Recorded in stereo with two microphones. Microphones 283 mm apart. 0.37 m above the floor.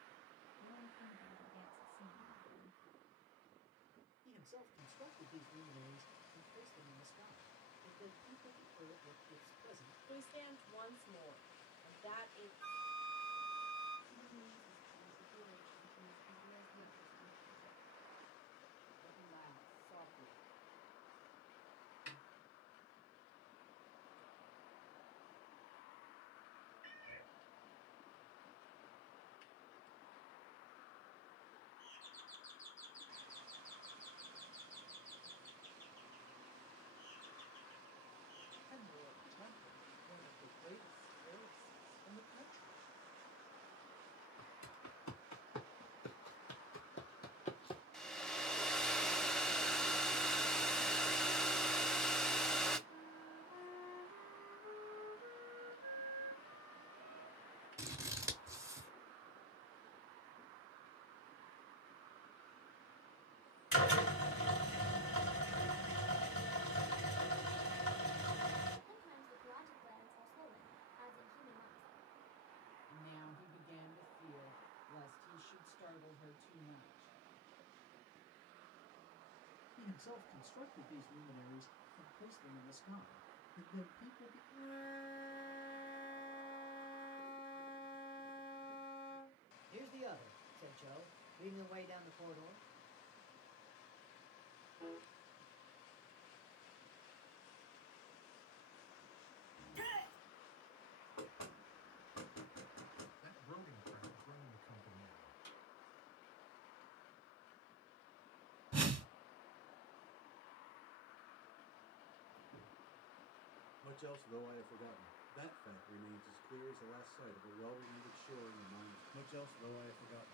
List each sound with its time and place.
0.6 s a woman speaking: 60° left (ahead or behind), 2.0 m
4.2 s a man speaking: 25° right (ahead or behind), 1.0 m
10.1 s a woman speaking: 25° left (ahead or behind), 1.3 m
12.6 s a flute: 80° left, 1.4 m
14.1 s a woman speaking: 45° left (ahead or behind), 1.9 m
19.0 s a man speaking: 35° left (ahead or behind), 1.1 m
22.1 s a snare drum: 50° left (ahead or behind), 2.5 m
26.8 s a cat meowing: 55° left (ahead or behind), 2 m
31.8 s a doorbell: 25° left (ahead or behind), 2 m
38.7 s a woman speaking: 10° left (ahead or behind), 1.4 m
44.4 s footsteps: 80° left, 1.7 m; by 47.8 s 15° left (ahead or behind), 0.9 m
47.9 s a hair dryer: 5° left (ahead or behind), 0.5 m
52.9 s a flute: 85° left, 1.7 m
57.8 s scissors: 10° right (ahead or behind), 1.0 m
63.7 s a drill: 45° left (ahead or behind), 2.5 m
68.9 s a woman speaking: 10° right (ahead or behind), 1.4 m
72.9 s a woman speaking: 40° left (ahead or behind), 2 m
79.8 s a man speaking: 45° left (ahead or behind), 1.8 m
84.5 s a flute: 45° left (ahead or behind), 2.5 m
89.7 s a man speaking: 25° right (ahead or behind), 1.0 m
94.8 s a piano: 10° right (ahead or behind), 1.4 m
99.6 s a shout: 50° left (ahead or behind), 2.5 m
101.2 s knocking: 65° left (ahead or behind), 1.7 m
103.2 s a man speaking: 50° left (ahead or behind), 2 m
105.5 s a snare drum: 35° left (ahead or behind), 2 m
108.7 s a whoosh: 65° right (ahead or behind), 0.6 m
112.3 s a squeak: 80° left, 1.5 m
113.8 s a man speaking: 15° left (ahead or behind), 1.1 m
119.1 s a man speaking: 30° left (ahead or behind), 1.2 m